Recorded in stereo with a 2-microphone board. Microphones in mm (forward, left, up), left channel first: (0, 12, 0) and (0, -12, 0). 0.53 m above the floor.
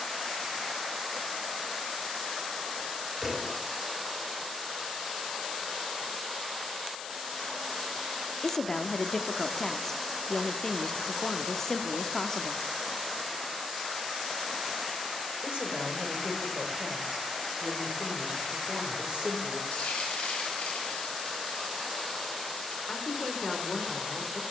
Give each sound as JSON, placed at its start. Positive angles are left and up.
{"t": 3.2, "sound": "a thud", "side_deg": -25, "distance_m": 3.0}
{"t": 8.4, "sound": "a woman speaking", "side_deg": 20, "distance_m": 0.7}
{"t": 15.4, "sound": "a woman speaking", "side_deg": -45, "distance_m": 2.5}
{"t": 19.7, "sound": "frying", "side_deg": 65, "distance_m": 5.5}
{"t": 22.9, "sound": "a woman speaking", "side_deg": 25, "distance_m": 1.8}